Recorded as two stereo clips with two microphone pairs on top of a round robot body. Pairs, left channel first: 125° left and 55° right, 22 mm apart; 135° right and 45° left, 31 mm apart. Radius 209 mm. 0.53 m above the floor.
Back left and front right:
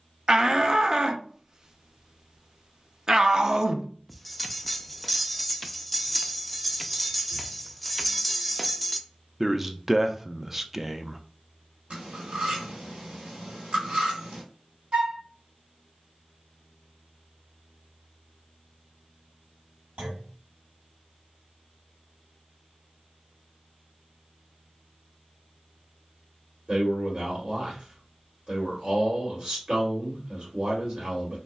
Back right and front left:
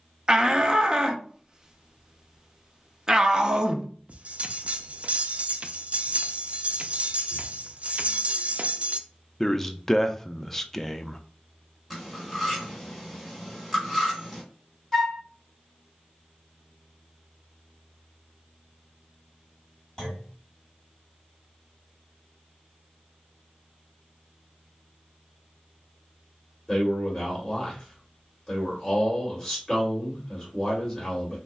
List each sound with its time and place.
0.3 s a shout: 20° right, 0.7 m
4.1 s a bell: 30° left, 0.5 m
9.4 s a man speaking: 90° right, 0.6 m
11.9 s cutlery clinking: 45° right, 1.6 m
14.9 s a flute: 55° right, 1.6 m
20.0 s a clunk: 55° right, 1.6 m
26.7 s a man speaking: 60° right, 1.8 m